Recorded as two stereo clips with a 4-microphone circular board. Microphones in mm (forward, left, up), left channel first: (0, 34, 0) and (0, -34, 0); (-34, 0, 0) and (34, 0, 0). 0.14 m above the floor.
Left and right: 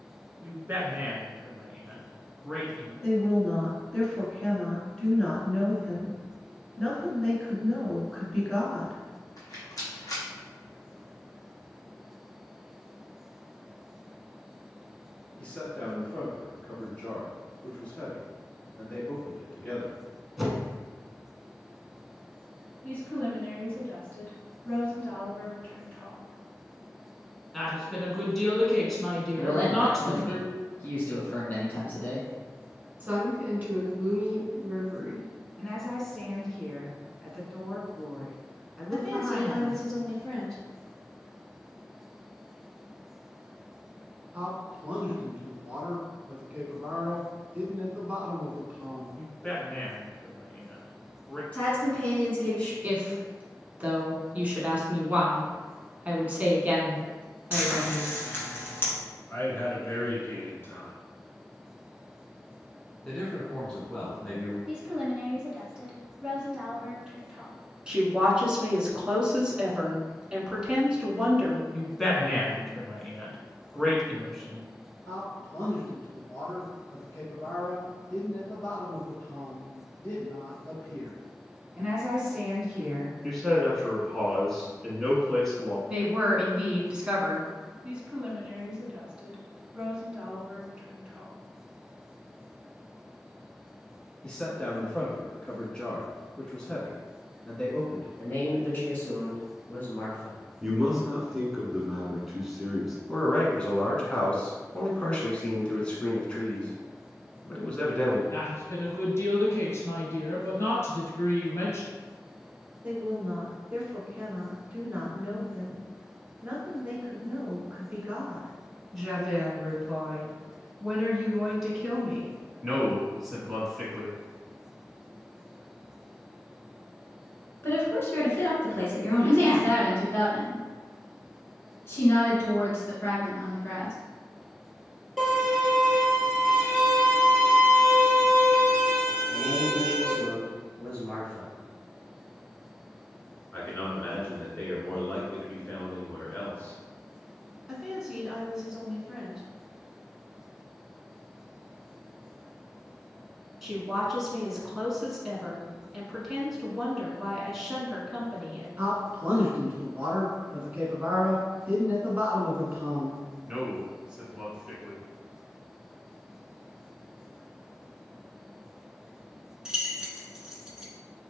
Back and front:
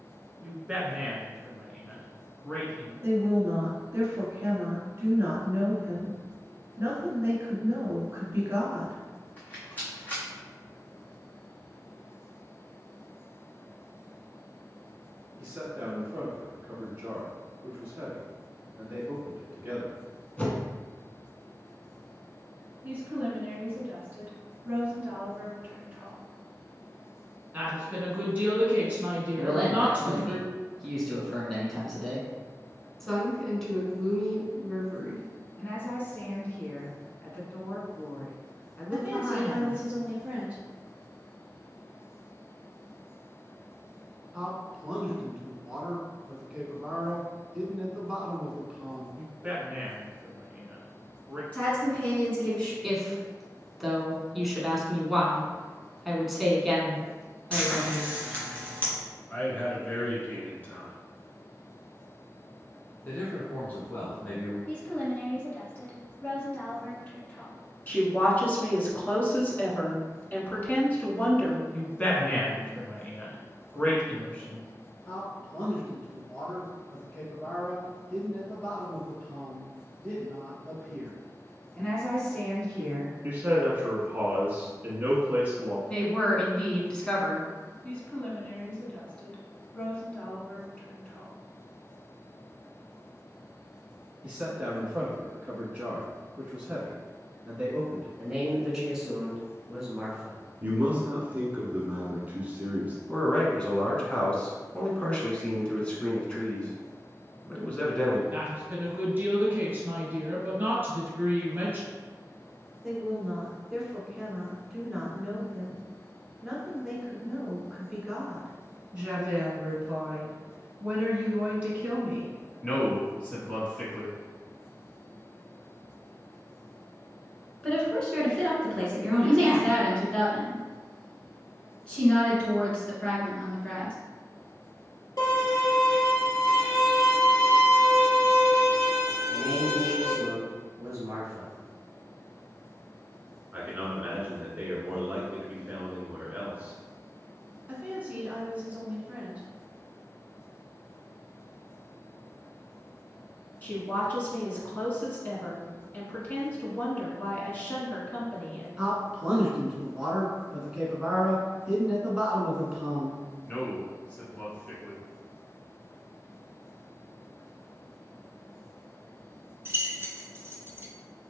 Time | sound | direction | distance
0.4 | a man speaking | 60° right | 1.3 m
3.0 | a woman speaking | 15° left | 1.6 m
9.4 | a rattle | 115° left | 1.7 m
15.4 | a man speaking | 45° left | 1.3 m
20.4 | a whoosh | 175° right | 1.0 m
22.8 | a woman speaking | 45° left | 1.9 m
27.5 | a woman speaking | 5° left | 1.1 m
29.4 | a man speaking | 95° left | 1.2 m
33.0 | a woman speaking | 100° right | 1.5 m
35.6 | a woman speaking | 175° left | 1.2 m
38.9 | a woman speaking | 15° left | 1.3 m
44.3 | a man speaking | 65° right | 1.1 m
49.2 | a man speaking | 30° left | 1.1 m
51.5 | a woman speaking | 135° left | 1.6 m
52.8 | a woman speaking | 85° right | 1.1 m
57.5 | frying | 125° left | 1.7 m
59.3 | a man speaking | 125° left | 1.4 m
63.0 | a man speaking | 155° left | 1.2 m
64.7 | a woman speaking | 150° right | 1.5 m
67.9 | a woman speaking | 150° right | 1.2 m
71.7 | a man speaking | 175° left | 1.0 m
75.0 | a man speaking | 120° left | 2.0 m
81.8 | a woman speaking | 150° right | 1.4 m
83.2 | a man speaking | 5° left | 1.1 m
85.9 | a woman speaking | 135° right | 1.1 m
87.8 | a woman speaking | 140° right | 1.2 m
94.2 | a man speaking | 35° left | 1.1 m
98.2 | a man speaking | 75° left | 1.6 m
100.6 | a man speaking | 10° right | 1.4 m
103.1 | a man speaking | 135° left | 1.1 m
108.3 | a woman speaking | 60° left | 1.8 m
112.8 | a woman speaking | 75° right | 1.2 m
118.9 | a woman speaking | 15° right | 1.1 m
122.6 | a man speaking | 175° right | 1.2 m
127.6 | a woman speaking | 115° left | 1.7 m
129.2 | a woman speaking | 115° left | 1.9 m
135.2 | a violin | 175° right | 1.7 m
139.3 | a man speaking | 25° left | 1.4 m
143.5 | a man speaking | 50° left | 1.6 m
147.7 | a woman speaking | 25° right | 1.2 m
153.6 | a woman speaking | 170° right | 1.1 m
158.8 | a man speaking | 65° right | 1.6 m
163.4 | a man speaking | 145° right | 1.4 m
169.7 | keys jangling | 15° right | 0.9 m